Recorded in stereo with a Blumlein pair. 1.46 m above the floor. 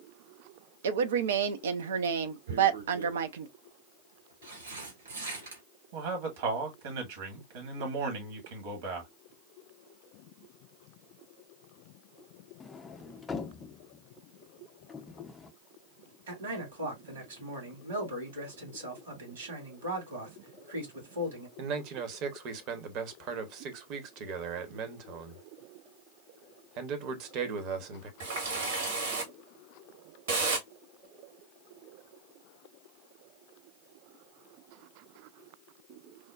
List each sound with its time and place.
0.8 s a woman speaking: 60° right, 0.5 m
2.5 s tearing paper: 65° right, 2.5 m
5.9 s a man speaking: 55° right, 1.5 m
12.6 s a sliding door: 15° left, 0.6 m
16.3 s a man speaking: 65° right, 2.5 m
21.6 s a man speaking: 40° right, 1.0 m
28.2 s a running tap: 60° right, 1.6 m